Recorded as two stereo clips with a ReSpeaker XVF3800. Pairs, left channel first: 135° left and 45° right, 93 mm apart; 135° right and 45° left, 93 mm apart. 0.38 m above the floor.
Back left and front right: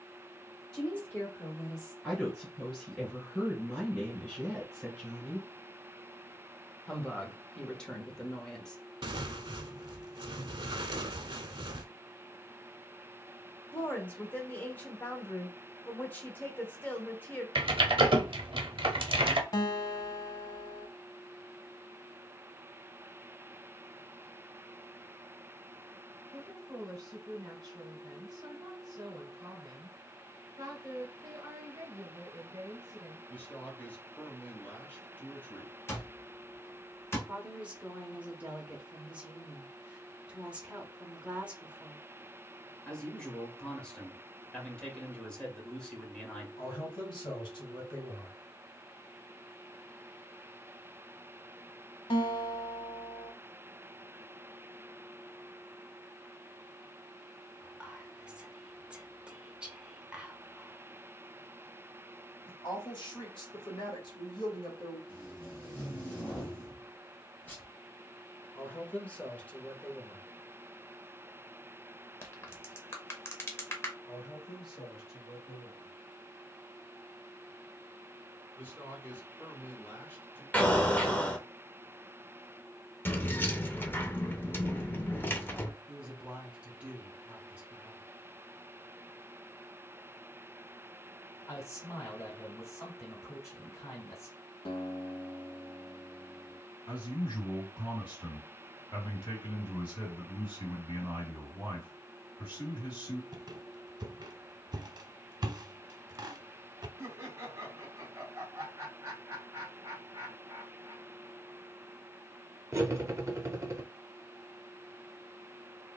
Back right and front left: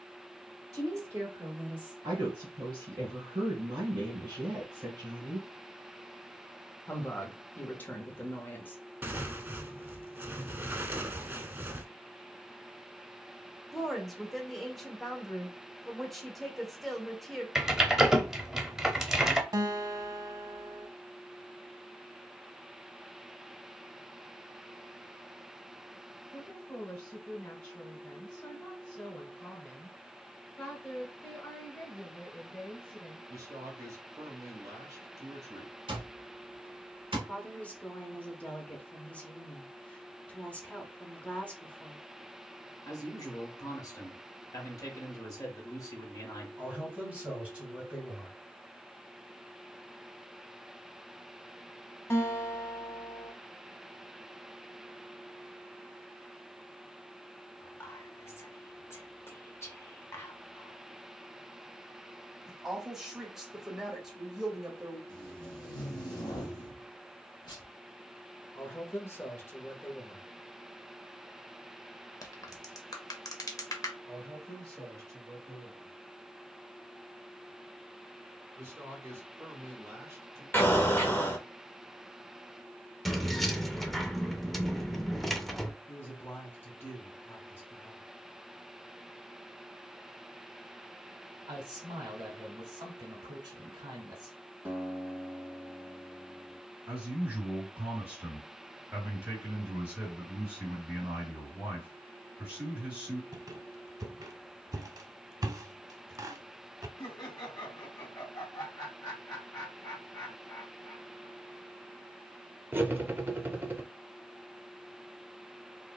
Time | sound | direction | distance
0.7 | a woman speaking | 60° left | 1.7 m
2.0 | a woman speaking | 50° left | 1.6 m
6.9 | a woman speaking | 155° right | 0.9 m
9.0 | tearing paper | 20° right | 0.5 m
13.7 | a woman speaking | 140° left | 0.8 m
17.6 | typing on a keyboard | 40° right | 0.6 m
19.5 | a guitar | 95° left | 0.6 m
26.3 | a woman speaking | 60° right | 1.1 m
33.3 | a man speaking | 75° left | 1.4 m
35.9 | an alarm clock | 75° left | 1.4 m
37.3 | a woman speaking | 90° right | 0.8 m
42.9 | a man speaking | 150° right | 1.4 m
46.6 | a man speaking | 115° left | 2.5 m
52.1 | a guitar | 165° left | 0.7 m
57.6 | whispering | 115° right | 0.9 m
62.5 | a woman speaking | 130° left | 1.3 m
65.1 | tape being pulled | 160° right | 1.2 m
68.5 | a man speaking | 165° right | 0.9 m
72.2 | a crack | 170° right | 0.7 m
74.1 | a man speaking | 95° left | 1.6 m
78.6 | a man speaking | 85° left | 1.6 m
80.5 | an explosion | 170° right | 0.9 m
83.0 | keys jangling | 140° left | 0.5 m
85.9 | a man speaking | 105° right | 0.9 m
91.5 | a man speaking | 85° left | 1.9 m
94.7 | a guitar | 115° left | 0.9 m
96.9 | a man speaking | 115° left | 2.5 m
103.3 | a squeak | 5° right | 0.5 m
107.0 | laughter | 95° right | 1.6 m
112.7 | cutlery clinking | 10° right | 0.5 m